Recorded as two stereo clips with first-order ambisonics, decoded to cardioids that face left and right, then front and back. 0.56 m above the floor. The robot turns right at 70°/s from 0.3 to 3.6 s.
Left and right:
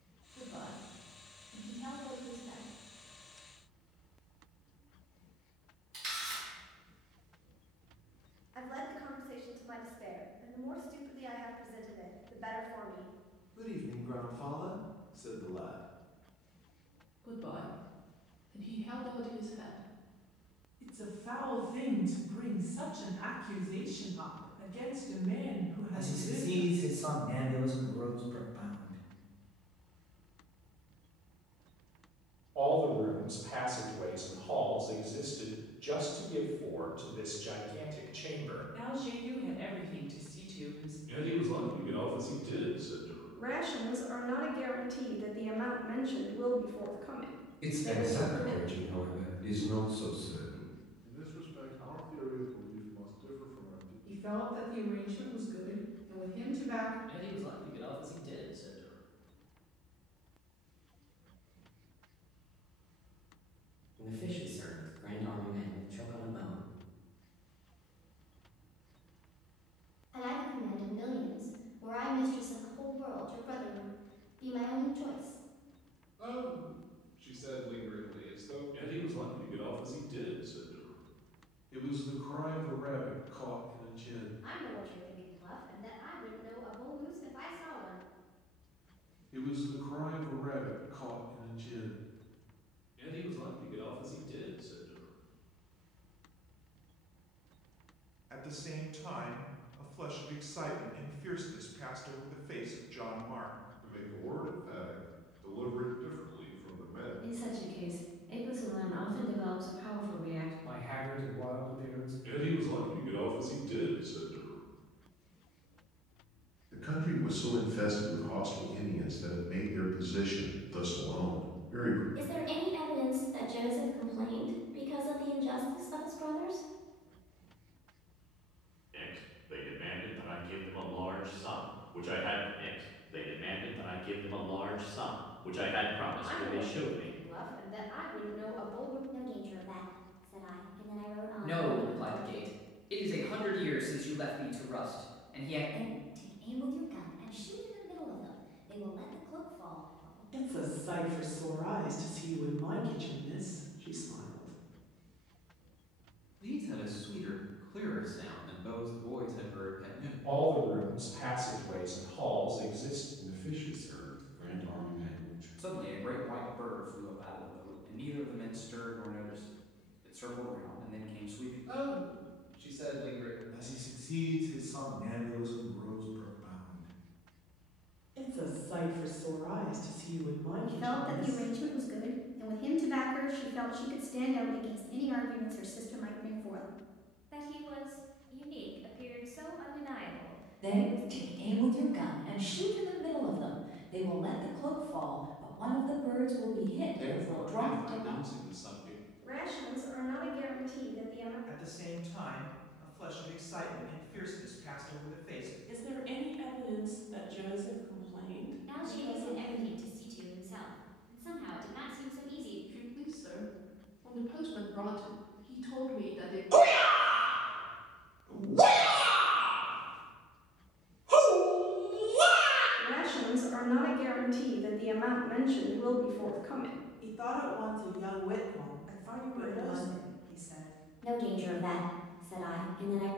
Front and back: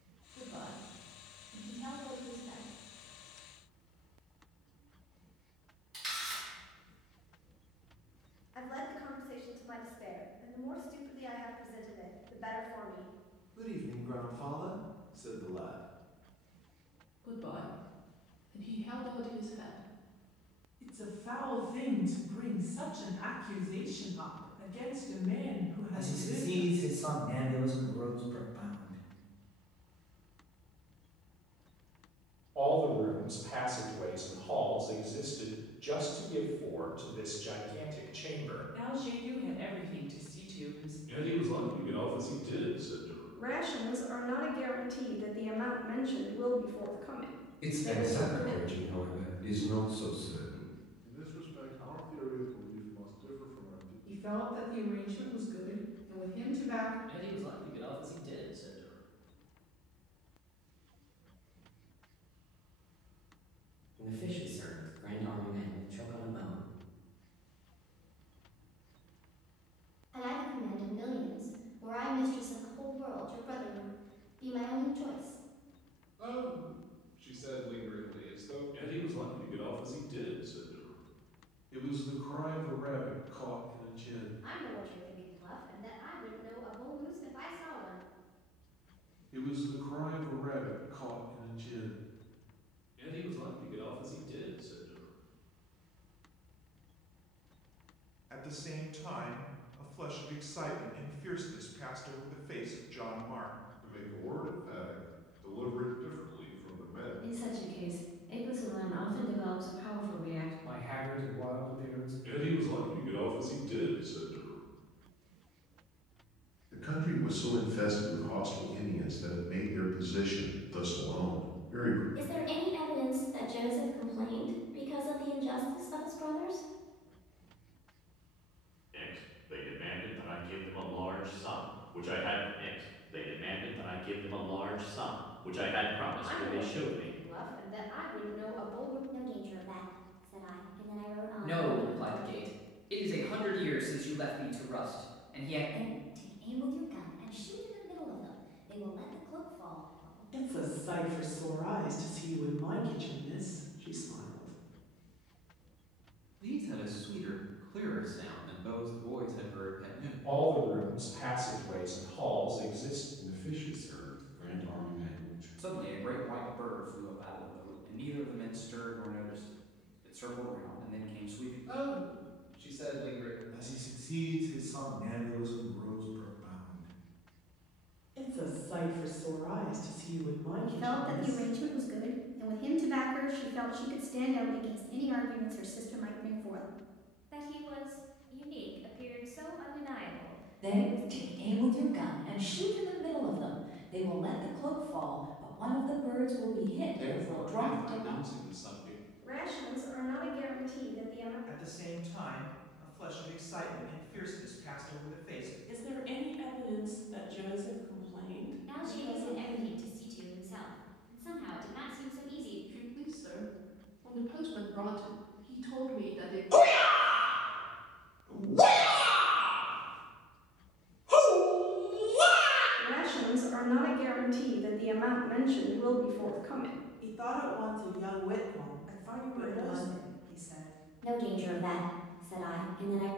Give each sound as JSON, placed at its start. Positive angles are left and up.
{"t": 0.3, "sound": "a woman speaking", "azimuth_deg": 35, "distance_m": 1.2}
{"t": 5.9, "sound": "a camera shutter", "azimuth_deg": -105, "distance_m": 1.8}
{"t": 8.6, "sound": "a woman speaking", "azimuth_deg": -50, "distance_m": 0.8}
{"t": 13.6, "sound": "a man speaking", "azimuth_deg": 110, "distance_m": 0.7}
{"t": 17.2, "sound": "a woman speaking", "azimuth_deg": -5, "distance_m": 0.8}
{"t": 20.8, "sound": "a woman speaking", "azimuth_deg": -55, "distance_m": 1.9}
{"t": 25.9, "sound": "a man speaking", "azimuth_deg": -80, "distance_m": 1.9}
{"t": 32.5, "sound": "a man speaking", "azimuth_deg": -105, "distance_m": 1.8}
{"t": 38.7, "sound": "a woman speaking", "azimuth_deg": 5, "distance_m": 1.2}
{"t": 41.1, "sound": "a man speaking", "azimuth_deg": -95, "distance_m": 2.0}
{"t": 43.4, "sound": "a woman speaking", "azimuth_deg": -40, "distance_m": 0.6}
{"t": 47.6, "sound": "a man speaking", "azimuth_deg": -5, "distance_m": 1.1}
{"t": 51.0, "sound": "a man speaking", "azimuth_deg": -135, "distance_m": 1.0}
{"t": 54.0, "sound": "a woman speaking", "azimuth_deg": -60, "distance_m": 1.4}
{"t": 57.1, "sound": "a man speaking", "azimuth_deg": 120, "distance_m": 0.9}
{"t": 64.0, "sound": "a man speaking", "azimuth_deg": -15, "distance_m": 1.3}
{"t": 70.1, "sound": "a woman speaking", "azimuth_deg": 85, "distance_m": 0.8}
{"t": 76.2, "sound": "a man speaking", "azimuth_deg": -130, "distance_m": 1.0}
{"t": 78.7, "sound": "a man speaking", "azimuth_deg": -40, "distance_m": 1.2}
{"t": 81.7, "sound": "a man speaking", "azimuth_deg": 50, "distance_m": 0.9}
{"t": 84.4, "sound": "a woman speaking", "azimuth_deg": 85, "distance_m": 1.3}
{"t": 89.3, "sound": "a man speaking", "azimuth_deg": 165, "distance_m": 0.6}
{"t": 93.0, "sound": "a man speaking", "azimuth_deg": 25, "distance_m": 1.1}
{"t": 98.3, "sound": "a man speaking", "azimuth_deg": -100, "distance_m": 0.6}
{"t": 103.8, "sound": "a man speaking", "azimuth_deg": -70, "distance_m": 1.4}
{"t": 107.2, "sound": "a woman speaking", "azimuth_deg": -55, "distance_m": 0.8}
{"t": 110.6, "sound": "a man speaking", "azimuth_deg": -60, "distance_m": 1.6}
{"t": 112.2, "sound": "a man speaking", "azimuth_deg": -100, "distance_m": 1.5}
{"t": 116.7, "sound": "a man speaking", "azimuth_deg": -50, "distance_m": 1.2}
{"t": 122.2, "sound": "a woman speaking", "azimuth_deg": -50, "distance_m": 1.6}
{"t": 128.9, "sound": "a man speaking", "azimuth_deg": -55, "distance_m": 1.7}
{"t": 132.6, "sound": "a man speaking", "azimuth_deg": 95, "distance_m": 0.7}
{"t": 136.2, "sound": "a woman speaking", "azimuth_deg": 0, "distance_m": 1.0}
{"t": 139.1, "sound": "a woman speaking", "azimuth_deg": 160, "distance_m": 0.9}
{"t": 141.4, "sound": "a man speaking", "azimuth_deg": 55, "distance_m": 0.8}
{"t": 145.7, "sound": "a woman speaking", "azimuth_deg": -35, "distance_m": 0.9}
{"t": 150.3, "sound": "a woman speaking", "azimuth_deg": -40, "distance_m": 1.2}
{"t": 156.4, "sound": "a man speaking", "azimuth_deg": 175, "distance_m": 0.7}
{"t": 160.2, "sound": "a man speaking", "azimuth_deg": -75, "distance_m": 1.3}
{"t": 163.2, "sound": "a man speaking", "azimuth_deg": -75, "distance_m": 1.4}
{"t": 165.6, "sound": "a man speaking", "azimuth_deg": -150, "distance_m": 0.7}
{"t": 171.7, "sound": "a man speaking", "azimuth_deg": -80, "distance_m": 2.0}
{"t": 173.5, "sound": "a man speaking", "azimuth_deg": 175, "distance_m": 1.5}
{"t": 178.2, "sound": "a woman speaking", "azimuth_deg": -100, "distance_m": 1.9}
{"t": 180.7, "sound": "a woman speaking", "azimuth_deg": 150, "distance_m": 0.6}
{"t": 187.3, "sound": "a woman speaking", "azimuth_deg": -140, "distance_m": 0.6}
{"t": 190.6, "sound": "a woman speaking", "azimuth_deg": -120, "distance_m": 1.7}
{"t": 196.9, "sound": "a woman speaking", "azimuth_deg": 15, "distance_m": 0.7}
{"t": 199.2, "sound": "a woman speaking", "azimuth_deg": -90, "distance_m": 1.6}
{"t": 201.5, "sound": "a man speaking", "azimuth_deg": 5, "distance_m": 1.5}
{"t": 205.7, "sound": "a woman speaking", "azimuth_deg": -50, "distance_m": 1.0}
{"t": 208.7, "sound": "a woman speaking", "azimuth_deg": -95, "distance_m": 1.3}
{"t": 212.7, "sound": "a woman speaking", "azimuth_deg": -170, "distance_m": 1.3}
{"t": 216.5, "sound": "a shout", "azimuth_deg": -60, "distance_m": 1.8}
{"t": 222.8, "sound": "a woman speaking", "azimuth_deg": 155, "distance_m": 0.7}
{"t": 227.0, "sound": "a woman speaking", "azimuth_deg": 40, "distance_m": 0.7}
{"t": 228.9, "sound": "a woman speaking", "azimuth_deg": -105, "distance_m": 1.1}
{"t": 231.0, "sound": "a woman speaking", "azimuth_deg": 20, "distance_m": 1.1}